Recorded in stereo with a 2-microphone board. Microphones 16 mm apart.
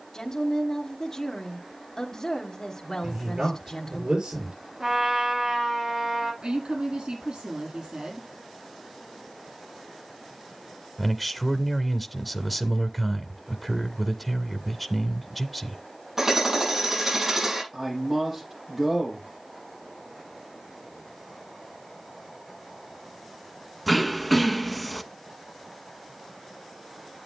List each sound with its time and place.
0.1 s a woman speaking: 45° left (ahead or behind), 1.6 m
3.0 s a man speaking: 55° right (ahead or behind), 5.5 m
4.8 s a trumpet: 25° right (ahead or behind), 8 m
6.4 s a woman speaking: 75° right (ahead or behind), 6.5 m
11.0 s a man speaking: 5° left (ahead or behind), 0.9 m
16.2 s hammering: 25° right (ahead or behind), 8.5 m
17.7 s a man speaking: 10° right (ahead or behind), 6 m
23.9 s throat clearing: 5° left (ahead or behind), 0.9 m